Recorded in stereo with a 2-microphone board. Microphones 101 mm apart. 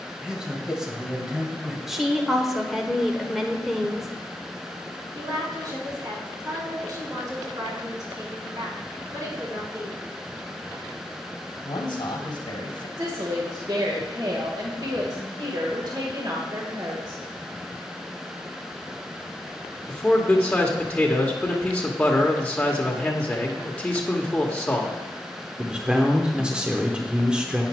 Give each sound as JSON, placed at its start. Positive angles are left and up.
{"t": 0.2, "sound": "a man speaking", "side_deg": -10, "distance_m": 2.5}
{"t": 1.9, "sound": "a woman speaking", "side_deg": -5, "distance_m": 1.3}
{"t": 5.2, "sound": "a woman speaking", "side_deg": -45, "distance_m": 4.0}
{"t": 11.6, "sound": "a man speaking", "side_deg": 60, "distance_m": 2.5}
{"t": 13.0, "sound": "a woman speaking", "side_deg": -50, "distance_m": 1.9}
{"t": 19.9, "sound": "a man speaking", "side_deg": 15, "distance_m": 1.1}
{"t": 25.6, "sound": "a man speaking", "side_deg": -10, "distance_m": 1.0}